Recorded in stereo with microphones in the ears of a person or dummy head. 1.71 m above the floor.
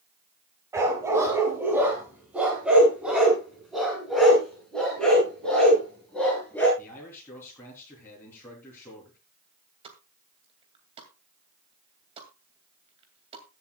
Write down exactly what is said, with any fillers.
The Irish girl scratched her head and shrugged her shoulders.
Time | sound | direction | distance
0.7 | a dog barking | 20° right (ahead or behind) | 3.5 m
6.8 | a man speaking | 10° left (ahead or behind) | 3.5 m
9.8 | a pop | 30° right (ahead or behind) | 2.5 m